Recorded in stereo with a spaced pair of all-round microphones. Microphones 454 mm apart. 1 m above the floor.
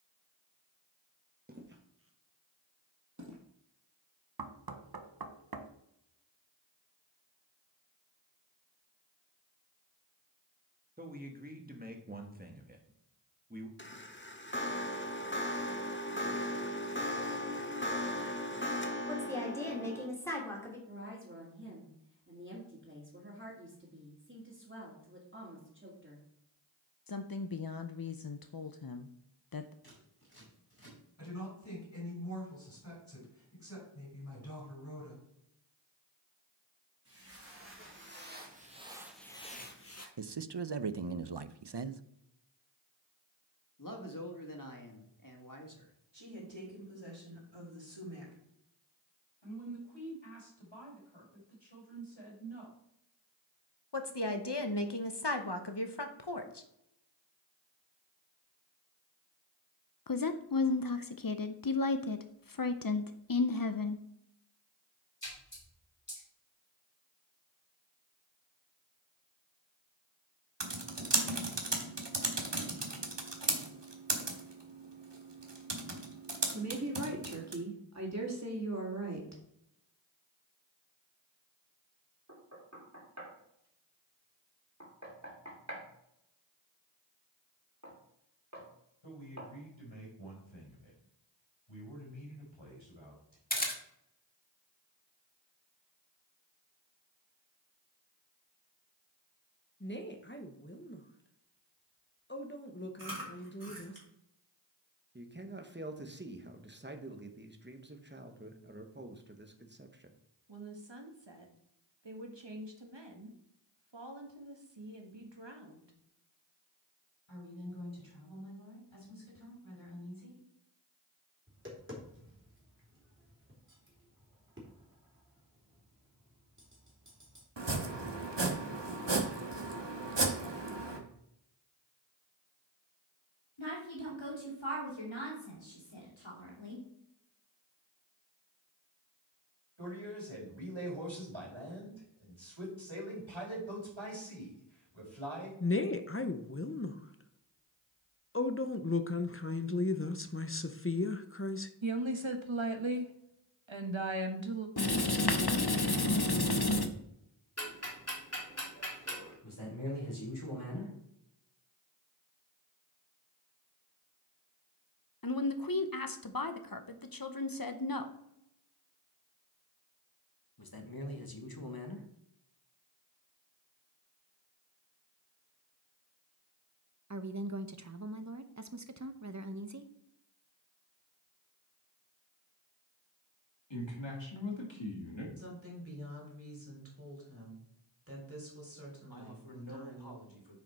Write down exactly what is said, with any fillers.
So we agreed to make one thing of it. We What's the idea in making a sidewalk of it? Her eyes were on him, and the empty place where her heart used to be seemed to swell till it almost choked her. Something beyond reason told him that... I do not think any mortal suspects it, except maybe my daughter Rhoda. His sister is everything in his life, he says. Love is older than I am, and wiser. She had taken possession of the sumac. And when the queen asked to buy the carpet, the children said no. What's the idea in making a sidewalk of your front porch? Cosette was intoxicated, delighted, frightened, in heaven. You may be right, Turkey. I dare say you are right. So we agreed to make one thing of it. We were to meet in a place about... Nay, I will not. Oh, don't look unkindly. You cannot fail to see how decidedly these dreams of childhood are opposed to this conception. When the sun set, they would change to men, fall into the sea, and be drowned. Are we then going to travel, my lord? asked Mousqueton, rather uneasy. Not if you don't go too far with your nonsense, she said tolerantly. Couriers and relay horses by land, and swift-sailing pilot boats by sea, with flying... Nay, I will not. Oh, don't look unkindly thus, my Sophia, cries... He only said politely, and I am to... Was that merely his usual manner? And when the queen asked to buy the carpet, the children said no. Was that merely his usual manner? Are we then going to travel, my lord? asked Mousqueton, rather uneasy. In connection with the key unit... Something beyond reason told him that this was certainly... I offer no time. apology for...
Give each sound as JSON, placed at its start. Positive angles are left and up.
{"t": 1.5, "sound": "footsteps", "side_deg": -20, "distance_m": 1.6}
{"t": 4.4, "sound": "knocking", "side_deg": -55, "distance_m": 0.7}
{"t": 11.0, "sound": "a man speaking", "side_deg": -20, "distance_m": 1.4}
{"t": 13.8, "sound": "a chime", "side_deg": 25, "distance_m": 1.1}
{"t": 19.1, "sound": "a woman speaking", "side_deg": 5, "distance_m": 2.5}
{"t": 20.9, "sound": "a woman speaking", "side_deg": -25, "distance_m": 2.0}
{"t": 27.1, "sound": "a woman speaking", "side_deg": 50, "distance_m": 0.5}
{"t": 29.8, "sound": "scissors", "side_deg": 50, "distance_m": 5.5}
{"t": 31.2, "sound": "a woman speaking", "side_deg": 35, "distance_m": 5.5}
{"t": 37.0, "sound": "footsteps", "side_deg": -30, "distance_m": 3.0}
{"t": 40.2, "sound": "a man speaking", "side_deg": -60, "distance_m": 0.6}
{"t": 43.8, "sound": "a man speaking", "side_deg": 45, "distance_m": 1.7}
{"t": 46.1, "sound": "a woman speaking", "side_deg": -75, "distance_m": 3.5}
{"t": 49.4, "sound": "a woman speaking", "side_deg": 80, "distance_m": 4.0}
{"t": 53.9, "sound": "a woman speaking", "side_deg": 60, "distance_m": 1.1}
{"t": 60.1, "sound": "a woman speaking", "side_deg": 50, "distance_m": 0.5}
{"t": 65.2, "sound": "a splash", "side_deg": 70, "distance_m": 4.0}
{"t": 70.6, "sound": "typing on a keyboard", "side_deg": -65, "distance_m": 1.2}
{"t": 76.5, "sound": "a woman speaking", "side_deg": -35, "distance_m": 2.5}
{"t": 82.3, "sound": "knocking", "side_deg": -35, "distance_m": 2.5}
{"t": 89.0, "sound": "a man speaking", "side_deg": 85, "distance_m": 4.0}
{"t": 93.5, "sound": "a camera shutter", "side_deg": 20, "distance_m": 1.7}
{"t": 99.8, "sound": "a woman speaking", "side_deg": 25, "distance_m": 1.0}
{"t": 103.0, "sound": "chewing", "side_deg": -45, "distance_m": 3.5}
{"t": 105.2, "sound": "a man speaking", "side_deg": -25, "distance_m": 1.0}
{"t": 110.5, "sound": "a woman speaking", "side_deg": -65, "distance_m": 1.8}
{"t": 117.3, "sound": "a woman speaking", "side_deg": 85, "distance_m": 5.5}
{"t": 121.5, "sound": "tapping", "side_deg": -25, "distance_m": 3.0}
{"t": 127.6, "sound": "chopping", "side_deg": -65, "distance_m": 1.2}
{"t": 133.6, "sound": "a woman speaking", "side_deg": 80, "distance_m": 2.5}
{"t": 139.8, "sound": "a man speaking", "side_deg": -80, "distance_m": 4.0}
{"t": 145.6, "sound": "a woman speaking", "side_deg": 30, "distance_m": 0.6}
{"t": 151.8, "sound": "a woman speaking", "side_deg": -80, "distance_m": 1.2}
{"t": 154.8, "sound": "writing", "side_deg": 55, "distance_m": 0.8}
{"t": 157.6, "sound": "ticking", "side_deg": 35, "distance_m": 3.0}
{"t": 159.4, "sound": "a man speaking", "side_deg": 45, "distance_m": 3.5}
{"t": 165.2, "sound": "a woman speaking", "side_deg": 50, "distance_m": 0.8}
{"t": 170.6, "sound": "a man speaking", "side_deg": 50, "distance_m": 1.3}
{"t": 177.1, "sound": "a woman speaking", "side_deg": -35, "distance_m": 0.7}
{"t": 183.7, "sound": "a man speaking", "side_deg": 75, "distance_m": 2.5}
{"t": 185.4, "sound": "a woman speaking", "side_deg": -30, "distance_m": 3.5}
{"t": 189.1, "sound": "a man speaking", "side_deg": 75, "distance_m": 2.5}